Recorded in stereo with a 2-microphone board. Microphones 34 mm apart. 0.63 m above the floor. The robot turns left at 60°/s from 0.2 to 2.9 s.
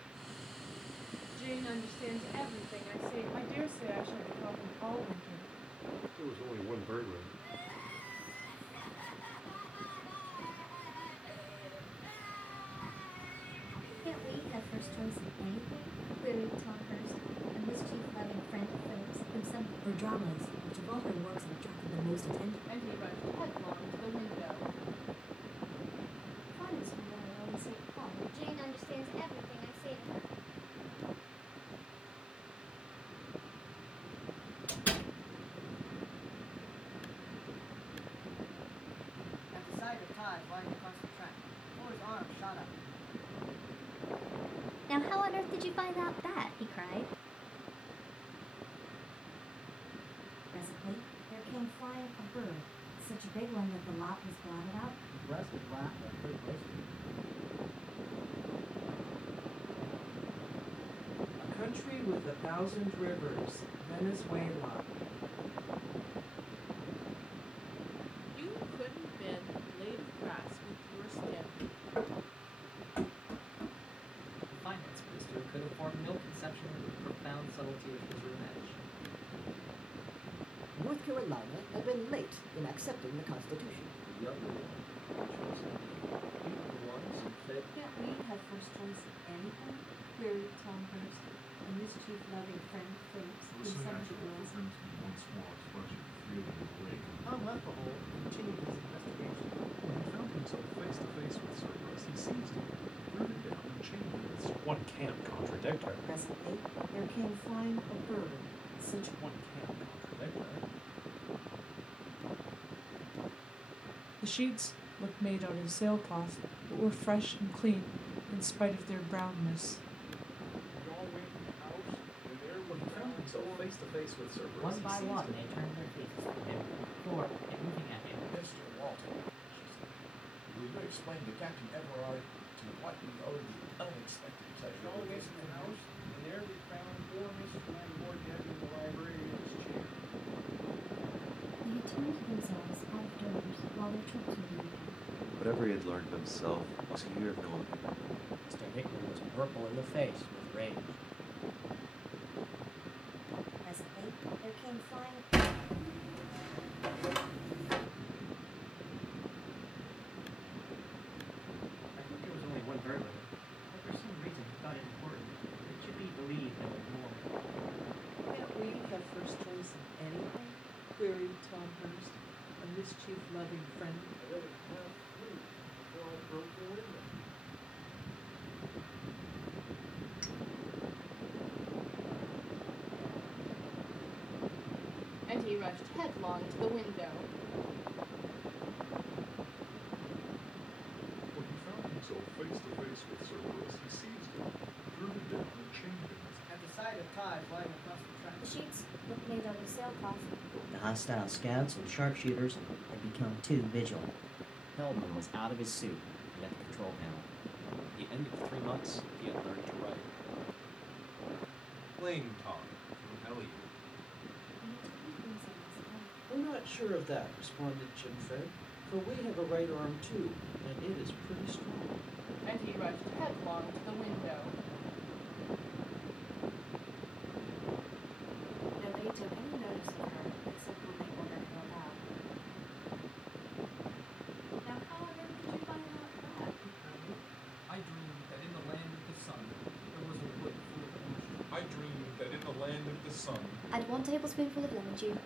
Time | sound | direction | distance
1.4 | a woman speaking | 140° left | 1.4 m
3.3 | a woman speaking | 50° right (ahead or behind) | 0.8 m
5.8 | a man speaking | 40° right (ahead or behind) | 1.2 m
7.4 | crying | 85° left | 3.5 m
14.0 | a woman speaking | 75° left (ahead or behind) | 3 m
19.8 | a woman speaking | 10° right (ahead or behind) | 1.1 m
22.7 | a woman speaking | 60° left (ahead or behind) | 3 m
26.5 | a woman speaking | 80° left | 2.5 m
28.3 | a woman speaking | 15° left (ahead or behind) | 1.6 m
34.7 | a door slam | 65° left (ahead or behind) | 4 m
39.5 | a man speaking | 80° left | 3 m
44.9 | a woman speaking | 25° left (ahead or behind) | 0.5 m
50.5 | a woman speaking | 45° left (ahead or behind) | 2.5 m
55.1 | a man speaking | 30° right (ahead or behind) | 1.2 m
61.4 | a woman speaking | 55° left (ahead or behind) | 2 m
68.3 | a woman speaking | 15° left (ahead or behind) | 0.6 m
71.3 | knocking | 75° left (ahead or behind) | 2 m
74.5 | a man speaking | 60° left (ahead or behind) | 1.9 m
80.8 | a man speaking | 45° right (ahead or behind) | 0.7 m
84.1 | a man speaking | 65° left (ahead or behind) | 3.5 m
87.8 | a woman speaking | 65° left (ahead or behind) | 4 m
93.5 | a man speaking | 45° left (ahead or behind) | 2.5 m
97.2 | a man speaking | 60° left (ahead or behind) | 2 m
99.8 | a man speaking | 20° right (ahead or behind) | 0.8 m
104.6 | a man speaking | 15° left (ahead or behind) | 1.0 m
106.1 | a woman speaking | 65° left (ahead or behind) | 3 m
109.2 | a man speaking | 70° left (ahead or behind) | 4.5 m
114.2 | a woman speaking | 20° left (ahead or behind) | 0.7 m
120.8 | a man speaking | 55° left (ahead or behind) | 2 m
122.7 | a man speaking | 50° left (ahead or behind) | 2 m
124.6 | a man speaking | 75° left (ahead or behind) | 2.5 m
128.3 | a man speaking | 75° left (ahead or behind) | 3 m
134.8 | a man speaking | 70° left (ahead or behind) | 2 m
141.6 | a woman speaking | 55° left (ahead or behind) | 3 m
145.4 | a man speaking | 5° left (ahead or behind) | 0.5 m
148.4 | a man speaking | 5° right (ahead or behind) | 0.7 m
153.6 | a woman speaking | 20° right (ahead or behind) | 1.2 m
155.3 | a sliding door | 10° right (ahead or behind) | 0.8 m
162.0 | a man speaking | 60° left (ahead or behind) | 4 m
168.3 | a woman speaking | 60° left (ahead or behind) | 1.3 m
174.2 | a man speaking | 55° left (ahead or behind) | 2.5 m
180.2 | a clink | 40° right (ahead or behind) | 0.6 m
185.3 | a woman speaking | 10° right (ahead or behind) | 0.9 m
191.3 | a man speaking | 55° left (ahead or behind) | 2 m
196.5 | a man speaking | 80° left | 4.5 m
198.4 | a woman speaking | 45° left (ahead or behind) | 1.7 m
200.7 | a man speaking | 25° left (ahead or behind) | 0.8 m
204.8 | a man speaking | 10° left (ahead or behind) | 0.6 m
208.0 | a man speaking | 15° right (ahead or behind) | 0.7 m
212.0 | a man speaking | 10° right (ahead or behind) | 1.2 m
214.6 | a woman speaking | 70° left (ahead or behind) | 2.5 m
216.3 | a woman speaking | 30° left (ahead or behind) | 1.4 m
222.4 | a woman speaking | 75° left (ahead or behind) | 3 m
228.8 | a woman speaking | 75° left (ahead or behind) | 4 m
234.6 | a woman speaking | 45° left (ahead or behind) | 2.5 m
237.7 | a man speaking | 70° left (ahead or behind) | 4.5 m
241.5 | a man speaking | 15° left (ahead or behind) | 1.6 m
243.7 | a woman speaking | 30° right (ahead or behind) | 0.7 m